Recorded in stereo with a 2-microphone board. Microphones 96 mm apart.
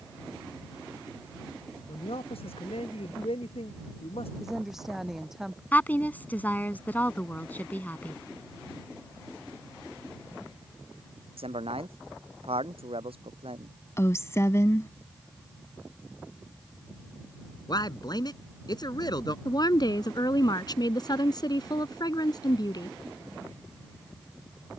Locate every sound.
1.9 s a man speaking: 80° left
4.4 s a woman speaking: 5° right (ahead or behind)
5.7 s a woman speaking: 20° left (ahead or behind)
11.4 s a man speaking: 80° right
14.0 s a woman speaking: 30° left (ahead or behind)
17.7 s a man speaking: 45° left (ahead or behind)
19.4 s a woman speaking: 45° left (ahead or behind)